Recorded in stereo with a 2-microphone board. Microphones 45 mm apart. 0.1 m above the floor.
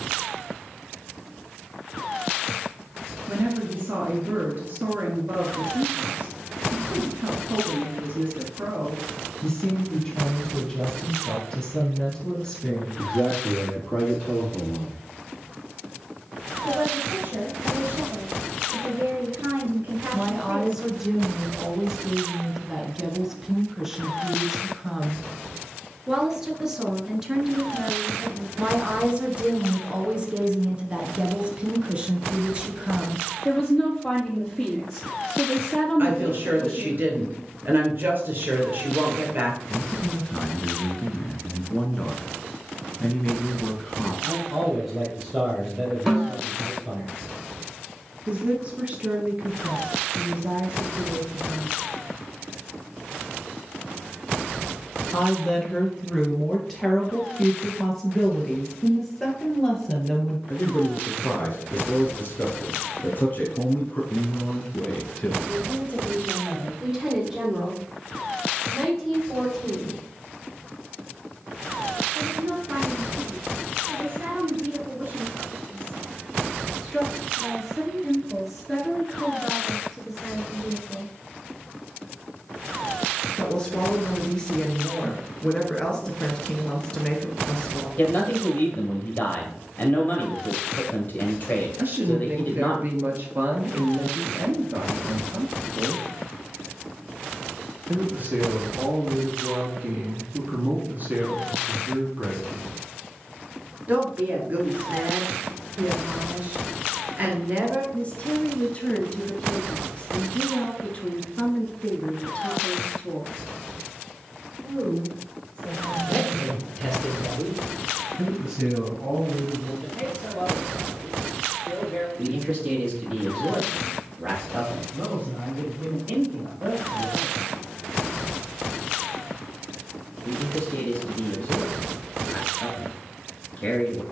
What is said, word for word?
Whenever he saw a bird soaring above the treetops, he couldn't help hoping it was Mister Crow. He seemed to be trying to adjust himself to some mental experience. Exactly, like a private telephone line. It was a picture of a shepherd, with a very kind and compassionate My face. eyes were dim with always gazing into that devil's pincushion through which he comes. Wallace took the sword and turned to look Merry intently. My eyes are dim with always gazing into that devil's pincushion through which he comes. There was no finding the phoenix, so they sat on the I feel sure that she didn't, and I'm just as sure that she won't get back. Once upon a time, there lived a man and one daughter, and he made her work hard. I always like the stars better than smoky house fires. His lips were sternly compressed, and his eyes looked away from her. I led her through more terrible future possibilities in the second lesson than when... Everybody was surprised, as well as disgusted, at such a homely crook being on his way to... Report to Agent eleven. Lieutenant General, nineteen fourteen. There was no finding the phoenix, so they sat on the beautiful wishing carpet instead. Struck by a sudden impulse, Beverly called Barbara to the side of the vehicle. But will swallow no Medici anymore, whatever else the French king wants to make us swallow. He had nothing to leave them when he died, and no money with which to put them to any trade. I shouldn't so that think he did there not... would be much fun in making anybody uncomfortable. Limit the sale of all native wild game will promote the sale of preserved bred game. Don't be a goose, Madge, he admonished. And never... Miss Terry returned to the play box and drew out between thumb and finger the topmost toy. True, said Mom. Betty tested Betty. Limit the sale of all native... To take some other side, still very... The interest rate is to be exorbitant, wrapped up in it. Rose and I would have given anything on earth to the other side. The interest rate is to be exorbitant, wrapped up in it. Carried away.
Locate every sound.
3.3 s a woman speaking: 40° right (ahead or behind), 1.6 m
9.4 s a woman speaking: 5° left (ahead or behind), 2.5 m
13.0 s a man speaking: 20° left (ahead or behind), 3.5 m
16.6 s a woman speaking: 45° right (ahead or behind), 2 m
20.1 s a woman speaking: 10° right (ahead or behind), 1.1 m
26.1 s a woman speaking: 10° right (ahead or behind), 1.3 m
28.6 s a woman speaking: 25° right (ahead or behind), 1.2 m
33.5 s a woman speaking: 20° left (ahead or behind), 3.5 m
36.0 s a woman speaking: 45° right (ahead or behind), 2.5 m
39.7 s a man speaking: 15° left (ahead or behind), 1.1 m
44.2 s a man speaking: 5° right (ahead or behind), 3 m
46.1 s a snare drum: 10° right (ahead or behind), 3 m
48.3 s a woman speaking: 30° right (ahead or behind), 1.3 m
55.1 s a woman speaking: 10° left (ahead or behind), 2 m
60.5 s a man speaking: 45° left (ahead or behind), 3 m
64.1 s a man speaking: 15° left (ahead or behind), 1.1 m
65.5 s a woman speaking: 35° left (ahead or behind), 4 m
66.8 s a woman speaking: 15° right (ahead or behind), 3.5 m
72.2 s a woman speaking: 35° right (ahead or behind), 1.8 m
76.8 s a woman speaking: centre (ahead or behind), 1.2 m
83.4 s a woman speaking: 15° left (ahead or behind), 1.9 m
88.0 s a man speaking: 40° left (ahead or behind), 2.5 m
91.8 s a woman speaking: 45° right (ahead or behind), 1.8 m
97.9 s a man speaking: 40° right (ahead or behind), 2.5 m
103.9 s a woman speaking: 35° right (ahead or behind), 2.0 m
107.9 s a woman speaking: 30° left (ahead or behind), 1.3 m
114.6 s a woman speaking: 35° right (ahead or behind), 4.5 m
116.1 s a man speaking: 5° right (ahead or behind), 2.5 m
118.2 s a man speaking: 15° right (ahead or behind), 2.5 m
119.8 s a man speaking: 25° left (ahead or behind), 4 m
122.2 s a man speaking: 25° right (ahead or behind), 3.5 m
124.9 s a man speaking: 45° right (ahead or behind), 3.5 m
130.2 s a man speaking: 25° left (ahead or behind), 1.2 m